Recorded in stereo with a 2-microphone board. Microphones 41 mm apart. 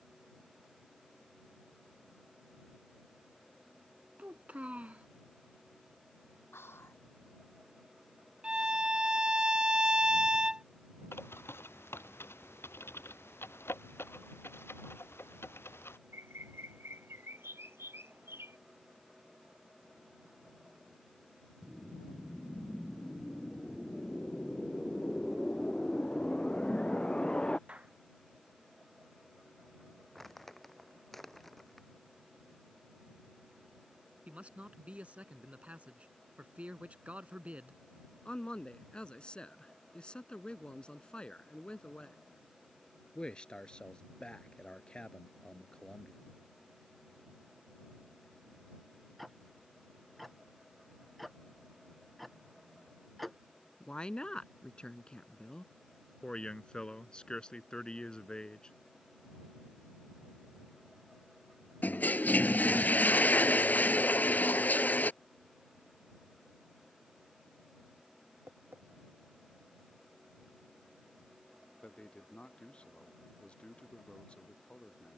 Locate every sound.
4.2 s a child speaking: 35° right (ahead or behind)
6.5 s whispering: 75° left (ahead or behind)
8.4 s a violin: 20° right (ahead or behind)
11.1 s a bird: 75° left (ahead or behind)
16.1 s a bird: 75° right (ahead or behind)
21.6 s a whoosh: 20° left (ahead or behind)
27.7 s a clap: 30° right (ahead or behind)
30.1 s crumpling: 5° left (ahead or behind)
34.3 s a man speaking: 35° right (ahead or behind)
38.2 s a man speaking: 25° left (ahead or behind)
43.1 s a man speaking: 25° left (ahead or behind)
49.2 s ticking: 5° left (ahead or behind)
53.8 s a woman speaking: 20° left (ahead or behind)
56.2 s a man speaking: 25° left (ahead or behind)
61.8 s a toilet flushing: 50° left (ahead or behind)
68.5 s tapping: 70° right (ahead or behind)
71.8 s a man speaking: 25° left (ahead or behind)